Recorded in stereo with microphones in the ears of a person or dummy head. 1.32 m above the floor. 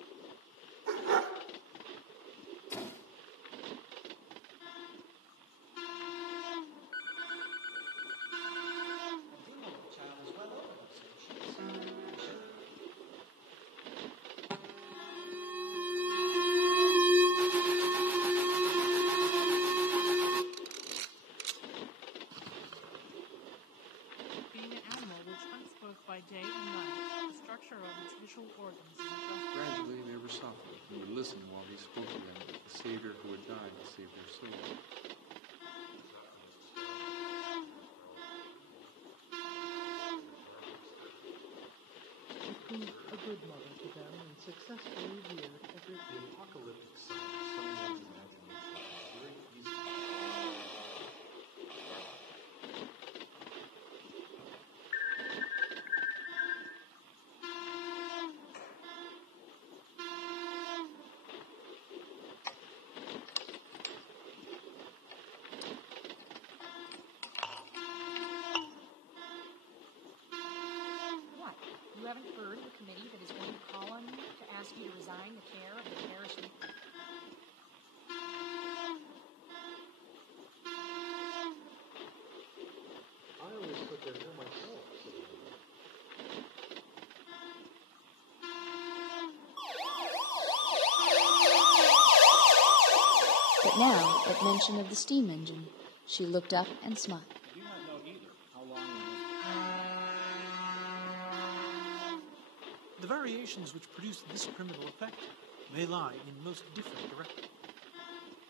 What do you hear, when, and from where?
0.9 s a dog barking: 55° right (ahead or behind), 1.5 m
2.7 s a door slam: 15° left (ahead or behind), 2 m
6.9 s a phone ringing: 20° left (ahead or behind), 0.7 m
9.3 s a man speaking: 35° right (ahead or behind), 7.5 m
11.6 s a piano: 40° right (ahead or behind), 0.5 m
14.5 s an alarm: 10° right (ahead or behind), 1.3 m
20.5 s a camera shutter: 55° right (ahead or behind), 0.8 m
22.3 s writing: 20° right (ahead or behind), 3.5 m
24.5 s a woman speaking: 50° left (ahead or behind), 0.7 m
29.5 s a man speaking: 75° right (ahead or behind), 2 m
35.9 s a man speaking: 85° left, 5 m
42.4 s a woman speaking: 10° right (ahead or behind), 1.3 m
46.1 s a man speaking: 15° right (ahead or behind), 4 m
48.8 s a blender: 10° left (ahead or behind), 3.5 m
54.9 s an alarm: 50° left (ahead or behind), 3.5 m
58.5 s a gunshot: 55° left (ahead or behind), 3 m
62.5 s keys jangling: 15° left (ahead or behind), 0.8 m
67.4 s a clink: 5° left (ahead or behind), 0.8 m
71.3 s a woman speaking: 20° right (ahead or behind), 1.4 m
76.6 s a piano: 65° left (ahead or behind), 0.5 m
83.4 s a man speaking: 10° right (ahead or behind), 3 m
89.6 s a siren: 5° left (ahead or behind), 3 m; by 94.6 s 70° left (ahead or behind), 5 m
93.6 s a woman speaking: 25° left (ahead or behind), 0.6 m
97.5 s a man speaking: 35° right (ahead or behind), 2.0 m
99.4 s a car horn: 50° left (ahead or behind), 8.5 m
103.0 s a man speaking: 75° right (ahead or behind), 0.7 m